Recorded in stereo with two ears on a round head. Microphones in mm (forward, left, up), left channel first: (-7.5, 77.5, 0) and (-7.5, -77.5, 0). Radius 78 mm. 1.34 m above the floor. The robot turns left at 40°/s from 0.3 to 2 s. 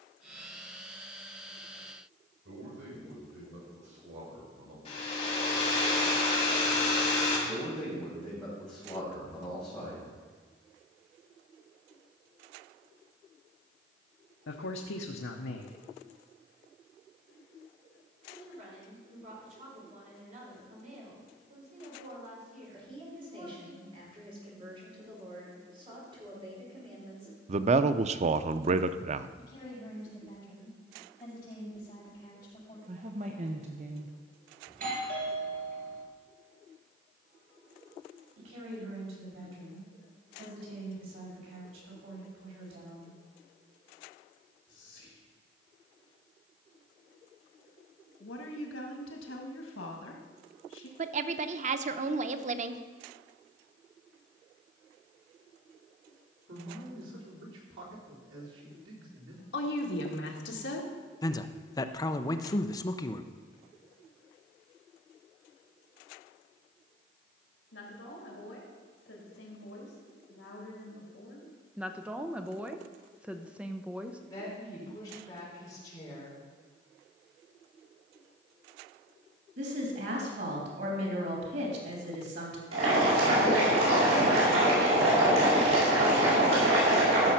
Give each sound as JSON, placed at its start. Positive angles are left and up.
{"t": 2.5, "sound": "a man speaking", "side_deg": -80, "distance_m": 6.0}
{"t": 4.8, "sound": "a hair dryer", "side_deg": 30, "distance_m": 3.5}
{"t": 7.5, "sound": "a man speaking", "side_deg": 10, "distance_m": 5.0}
{"t": 14.5, "sound": "a man speaking", "side_deg": 75, "distance_m": 0.8}
{"t": 18.3, "sound": "a woman speaking", "side_deg": -45, "distance_m": 4.5}
{"t": 22.7, "sound": "a woman speaking", "side_deg": -30, "distance_m": 4.5}
{"t": 27.5, "sound": "a man speaking", "side_deg": -40, "distance_m": 0.5}
{"t": 29.4, "sound": "a woman speaking", "side_deg": 25, "distance_m": 6.5}
{"t": 32.9, "sound": "a woman speaking", "side_deg": -40, "distance_m": 0.9}
{"t": 34.7, "sound": "a doorbell", "side_deg": -55, "distance_m": 3.0}
{"t": 38.4, "sound": "a woman speaking", "side_deg": -85, "distance_m": 5.5}
{"t": 44.7, "sound": "whispering", "side_deg": 75, "distance_m": 2.5}
{"t": 48.2, "sound": "a woman speaking", "side_deg": 90, "distance_m": 1.8}
{"t": 51.0, "sound": "a woman speaking", "side_deg": -45, "distance_m": 0.7}
{"t": 56.5, "sound": "a man speaking", "side_deg": -90, "distance_m": 3.5}
{"t": 59.5, "sound": "a woman speaking", "side_deg": 70, "distance_m": 1.9}
{"t": 61.2, "sound": "a man speaking", "side_deg": 20, "distance_m": 0.6}
{"t": 67.7, "sound": "a woman speaking", "side_deg": 70, "distance_m": 3.0}
{"t": 71.8, "sound": "a woman speaking", "side_deg": -5, "distance_m": 0.7}
{"t": 74.3, "sound": "a woman speaking", "side_deg": 20, "distance_m": 5.0}
{"t": 79.6, "sound": "a woman speaking", "side_deg": -70, "distance_m": 3.0}
{"t": 82.7, "sound": "boiling", "side_deg": -85, "distance_m": 5.5}